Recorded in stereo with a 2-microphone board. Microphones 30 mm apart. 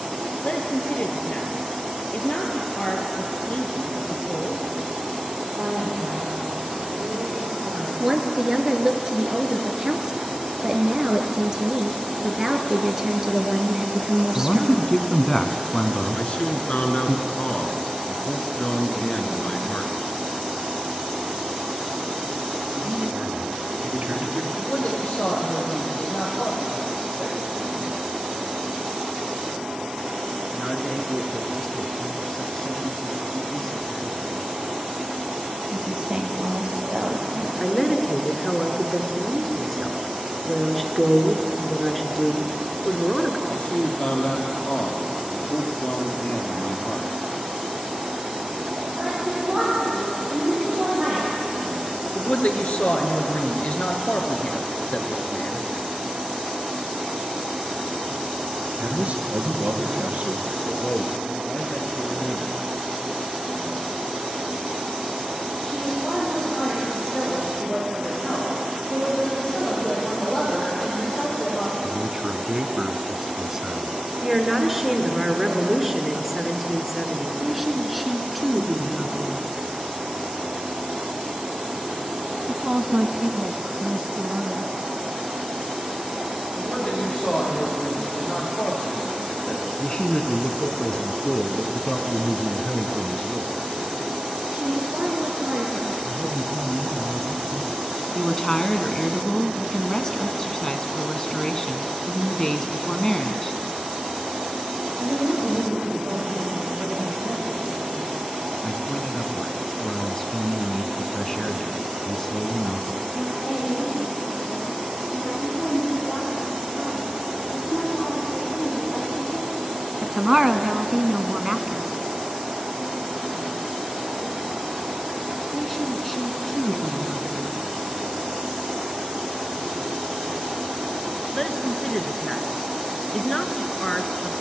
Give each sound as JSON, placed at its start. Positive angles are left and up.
{"t": 0.4, "sound": "a man speaking", "side_deg": 40, "distance_m": 2.5}
{"t": 5.5, "sound": "a woman speaking", "side_deg": -70, "distance_m": 9.0}
{"t": 8.0, "sound": "a woman speaking", "side_deg": -15, "distance_m": 2.5}
{"t": 14.3, "sound": "a man speaking", "side_deg": 15, "distance_m": 1.2}
{"t": 16.1, "sound": "a man speaking", "side_deg": 45, "distance_m": 2.0}
{"t": 22.8, "sound": "a man speaking", "side_deg": -60, "distance_m": 2.5}
{"t": 24.6, "sound": "a man speaking", "side_deg": 45, "distance_m": 5.5}
{"t": 30.5, "sound": "a man speaking", "side_deg": 15, "distance_m": 1.8}
{"t": 35.7, "sound": "a woman speaking", "side_deg": -30, "distance_m": 3.0}
{"t": 37.6, "sound": "a woman speaking", "side_deg": 5, "distance_m": 2.0}
{"t": 43.5, "sound": "a man speaking", "side_deg": 45, "distance_m": 3.0}
{"t": 49.0, "sound": "a woman speaking", "side_deg": -5, "distance_m": 7.0}
{"t": 52.1, "sound": "a man speaking", "side_deg": 55, "distance_m": 3.0}
{"t": 58.8, "sound": "a man speaking", "side_deg": -55, "distance_m": 3.0}
{"t": 60.6, "sound": "a man speaking", "side_deg": 40, "distance_m": 2.5}
{"t": 65.6, "sound": "a woman speaking", "side_deg": 20, "distance_m": 7.5}
{"t": 71.8, "sound": "a man speaking", "side_deg": -20, "distance_m": 1.0}
{"t": 74.2, "sound": "a woman speaking", "side_deg": -5, "distance_m": 2.0}
{"t": 77.4, "sound": "a woman speaking", "side_deg": -5, "distance_m": 2.0}
{"t": 82.5, "sound": "a woman speaking", "side_deg": -25, "distance_m": 1.1}
{"t": 86.5, "sound": "a man speaking", "side_deg": 40, "distance_m": 10.0}
{"t": 89.8, "sound": "a man speaking", "side_deg": 30, "distance_m": 1.3}
{"t": 94.5, "sound": "a woman speaking", "side_deg": -40, "distance_m": 2.5}
{"t": 96.0, "sound": "a man speaking", "side_deg": 50, "distance_m": 1.7}
{"t": 98.2, "sound": "a woman speaking", "side_deg": 20, "distance_m": 1.3}
{"t": 105.0, "sound": "a woman speaking", "side_deg": -35, "distance_m": 9.0}
{"t": 108.6, "sound": "a man speaking", "side_deg": 15, "distance_m": 1.4}
{"t": 113.1, "sound": "a woman speaking", "side_deg": 35, "distance_m": 6.0}
{"t": 120.0, "sound": "a woman speaking", "side_deg": -20, "distance_m": 1.0}
{"t": 125.5, "sound": "a woman speaking", "side_deg": 5, "distance_m": 1.4}
{"t": 131.3, "sound": "a man speaking", "side_deg": 10, "distance_m": 1.6}